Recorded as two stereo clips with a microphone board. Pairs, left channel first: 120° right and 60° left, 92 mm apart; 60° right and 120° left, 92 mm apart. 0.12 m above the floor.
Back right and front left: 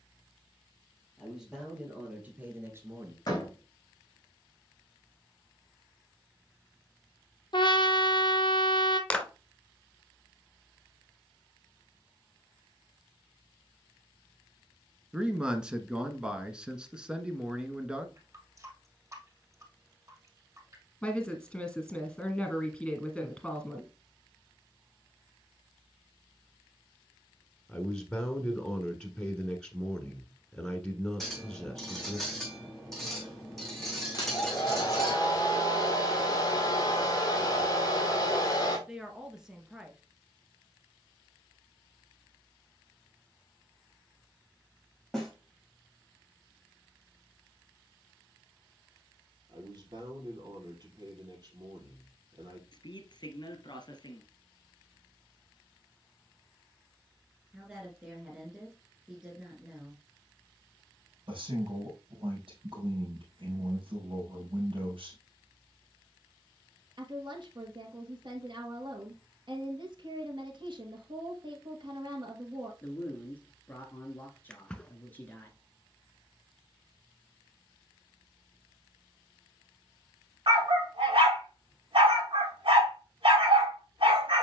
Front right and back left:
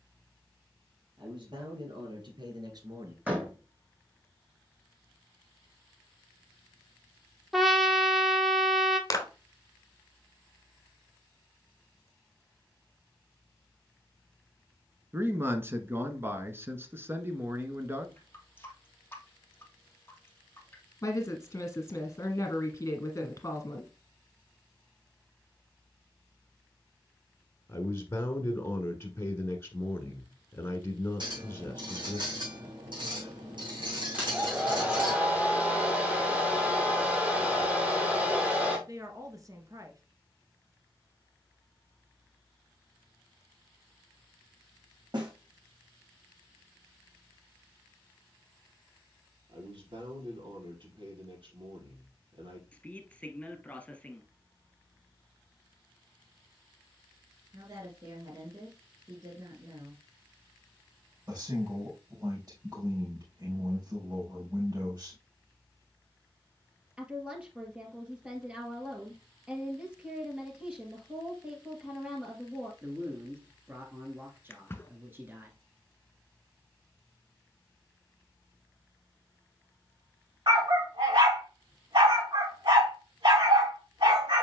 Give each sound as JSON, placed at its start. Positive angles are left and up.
{"t": 1.2, "sound": "a man speaking", "azimuth_deg": 145, "distance_m": 3.5}
{"t": 3.3, "sound": "a door slam", "azimuth_deg": -170, "distance_m": 4.5}
{"t": 7.5, "sound": "a trumpet", "azimuth_deg": -150, "distance_m": 0.9}
{"t": 9.1, "sound": "a clap", "azimuth_deg": -50, "distance_m": 1.1}
{"t": 15.1, "sound": "a man speaking", "azimuth_deg": 125, "distance_m": 1.2}
{"t": 18.2, "sound": "a running tap", "azimuth_deg": 5, "distance_m": 2.0}
{"t": 21.0, "sound": "a woman speaking", "azimuth_deg": -45, "distance_m": 1.6}
{"t": 27.7, "sound": "a man speaking", "azimuth_deg": -50, "distance_m": 1.1}
{"t": 31.2, "sound": "a clink", "azimuth_deg": 150, "distance_m": 5.0}
{"t": 34.1, "sound": "a hair dryer", "azimuth_deg": -170, "distance_m": 2.0}
{"t": 38.9, "sound": "a woman speaking", "azimuth_deg": 140, "distance_m": 1.4}
{"t": 45.1, "sound": "a snare drum", "azimuth_deg": 155, "distance_m": 5.5}
{"t": 49.5, "sound": "a man speaking", "azimuth_deg": 95, "distance_m": 4.0}
{"t": 52.7, "sound": "a man speaking", "azimuth_deg": -135, "distance_m": 1.7}
{"t": 57.5, "sound": "a woman speaking", "azimuth_deg": 135, "distance_m": 2.0}
{"t": 61.3, "sound": "a man speaking", "azimuth_deg": 70, "distance_m": 4.0}
{"t": 67.0, "sound": "a woman speaking", "azimuth_deg": 45, "distance_m": 2.0}
{"t": 72.8, "sound": "a man speaking", "azimuth_deg": 175, "distance_m": 1.7}
{"t": 74.5, "sound": "a splash", "azimuth_deg": -55, "distance_m": 0.8}
{"t": 80.5, "sound": "a dog barking", "azimuth_deg": 85, "distance_m": 4.0}